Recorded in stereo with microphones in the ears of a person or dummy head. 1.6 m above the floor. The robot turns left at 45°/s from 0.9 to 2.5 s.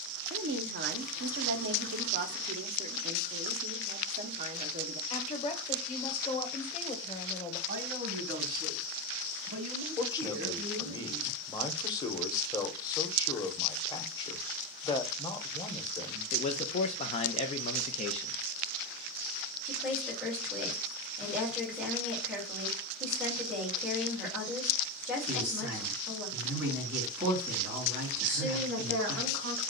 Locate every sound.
0.3 s a woman speaking: 70° right, 0.8 m; by 5.0 s 140° right, 0.8 m
5.1 s a woman speaking: 30° left (ahead or behind), 1.0 m
7.7 s a man speaking: 45° right (ahead or behind), 2.5 m
10.0 s a man speaking: 20° left (ahead or behind), 0.9 m
16.3 s a man speaking: 35° left (ahead or behind), 0.6 m
19.6 s a woman speaking: 5° right (ahead or behind), 2.5 m
25.3 s a man speaking: 10° right (ahead or behind), 3 m
28.2 s a woman speaking: 50° right (ahead or behind), 2.5 m